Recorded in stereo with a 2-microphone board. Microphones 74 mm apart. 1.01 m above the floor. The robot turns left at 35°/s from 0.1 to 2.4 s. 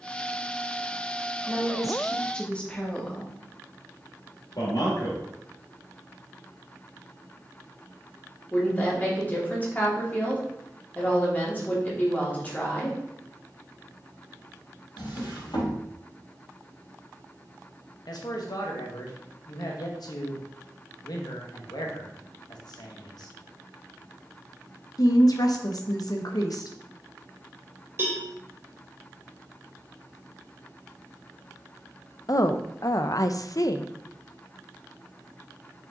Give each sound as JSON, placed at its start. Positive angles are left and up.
{"t": 1.5, "sound": "a woman speaking", "azimuth_deg": -165, "distance_m": 1.5}
{"t": 4.5, "sound": "a man speaking", "side_deg": 65, "distance_m": 2.5}
{"t": 8.5, "sound": "a woman speaking", "side_deg": 25, "distance_m": 2.5}
{"t": 15.0, "sound": "a drawer", "side_deg": 85, "distance_m": 3.0}
{"t": 18.1, "sound": "a man speaking", "side_deg": 65, "distance_m": 1.4}
{"t": 25.0, "sound": "a woman speaking", "side_deg": 60, "distance_m": 1.0}
{"t": 28.0, "sound": "a cowbell", "side_deg": -35, "distance_m": 1.9}
{"t": 32.3, "sound": "a woman speaking", "side_deg": 55, "distance_m": 0.5}